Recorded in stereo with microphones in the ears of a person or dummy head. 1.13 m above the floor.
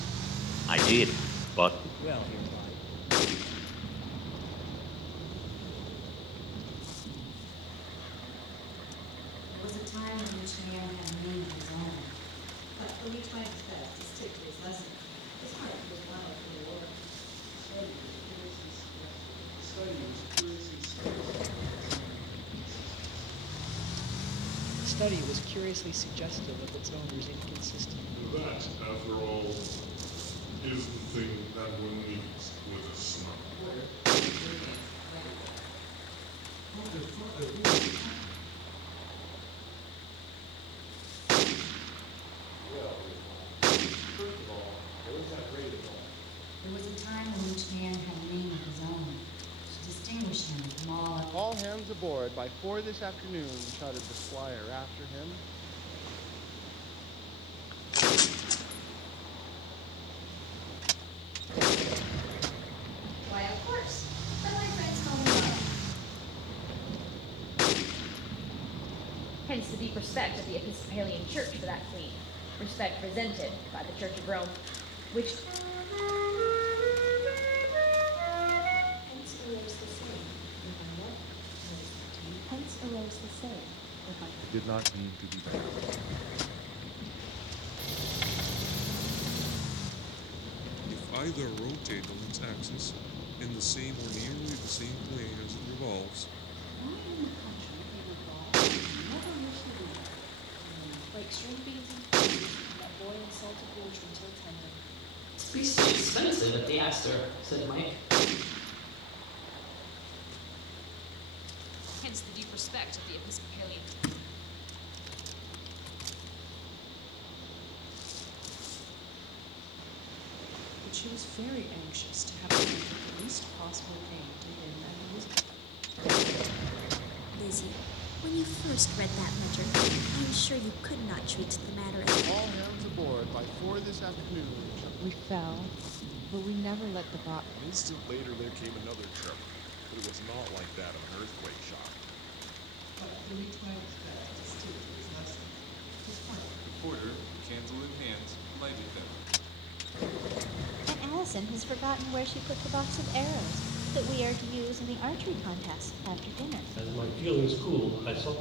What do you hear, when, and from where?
0.7 s a man speaking: 5° left (ahead or behind), 0.7 m
2.0 s a man speaking: 45° left (ahead or behind), 0.6 m
9.5 s a woman speaking: 55° left (ahead or behind), 7 m
12.8 s a woman speaking: 65° left (ahead or behind), 10 m
17.5 s a man speaking: 35° left (ahead or behind), 8 m
19.6 s a man speaking: 80° right, 3 m
24.8 s a man speaking: 40° right (ahead or behind), 1.0 m
28.1 s a man speaking: 75° right (ahead or behind), 4 m
33.4 s a man speaking: 55° left (ahead or behind), 6 m
36.7 s a man speaking: 75° left (ahead or behind), 9.5 m
42.7 s a man speaking: 20° left (ahead or behind), 3.5 m
46.6 s a woman speaking: 55° left (ahead or behind), 5.5 m
51.3 s a man speaking: 5° right (ahead or behind), 0.5 m
57.7 s tearing paper: 20° left (ahead or behind), 0.5 m
63.3 s a woman speaking: 45° right (ahead or behind), 6.5 m
69.5 s a woman speaking: 10° left (ahead or behind), 1.8 m
75.5 s a flute: 45° right (ahead or behind), 3 m
79.1 s a woman speaking: 50° left (ahead or behind), 3.5 m
82.5 s a woman speaking: 15° right (ahead or behind), 1.6 m
84.4 s a man speaking: 70° right (ahead or behind), 0.6 m
87.8 s writing: 10° right (ahead or behind), 7 m
90.9 s a man speaking: 40° left (ahead or behind), 0.7 m
96.7 s a woman speaking: 75° right (ahead or behind), 3 m
101.1 s a woman speaking: 25° left (ahead or behind), 2.5 m
105.4 s a woman speaking: 75° left (ahead or behind), 3 m
112.0 s a woman speaking: 75° left (ahead or behind), 1.7 m
114.0 s a thud: 50° left (ahead or behind), 0.9 m
120.8 s a woman speaking: 45° right (ahead or behind), 1.9 m
127.3 s a woman speaking: 55° left (ahead or behind), 1.1 m
132.2 s a man speaking: 60° right (ahead or behind), 0.9 m
135.0 s a woman speaking: 20° right (ahead or behind), 0.8 m
137.5 s a man speaking: 50° right (ahead or behind), 0.6 m
143.0 s a woman speaking: 80° right, 7.5 m
146.7 s a man speaking: 80° right, 2.5 m
150.9 s a woman speaking: 30° right (ahead or behind), 1.0 m
156.8 s a man speaking: centre (ahead or behind), 4.5 m